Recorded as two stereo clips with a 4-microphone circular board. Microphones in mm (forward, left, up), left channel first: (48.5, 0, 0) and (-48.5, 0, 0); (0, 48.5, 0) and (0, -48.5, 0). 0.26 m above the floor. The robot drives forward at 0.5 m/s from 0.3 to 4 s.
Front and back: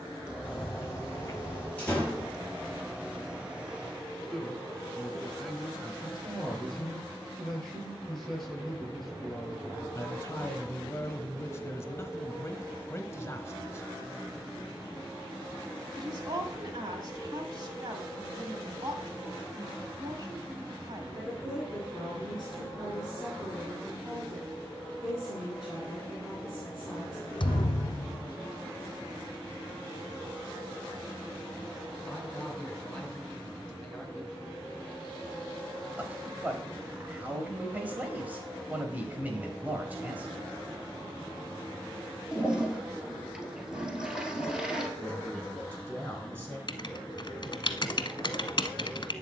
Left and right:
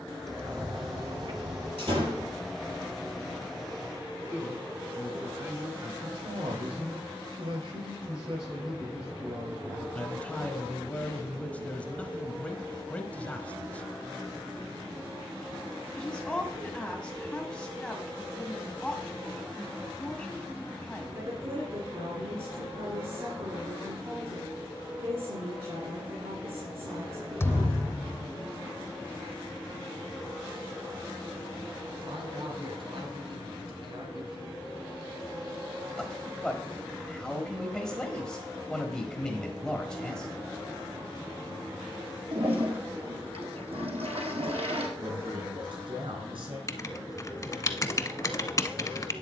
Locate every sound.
0.4 s footsteps: 45° right, 1.4 m; by 1.7 s 55° right, 1.9 m
1.8 s a door slam: 75° right, 5 m; by 2.3 s 80° right, 5 m
4.3 s a man speaking: 85° right, 1.3 m
6.0 s a man speaking: 90° right, 4 m
9.9 s a man speaking: 30° left, 1.2 m
15.9 s a woman speaking: 165° left, 1.9 m
21.1 s a woman speaking: 95° right, 2.5 m
27.4 s a thud: 25° left, 0.5 m
32.1 s a man speaking: 80° right, 3 m
36.0 s a man speaking: 155° left, 1.4 m
42.3 s a toilet flushing: 100° right, 1.7 m
45.0 s a man speaking: 75° right, 4 m
46.7 s writing: 35° left, 0.7 m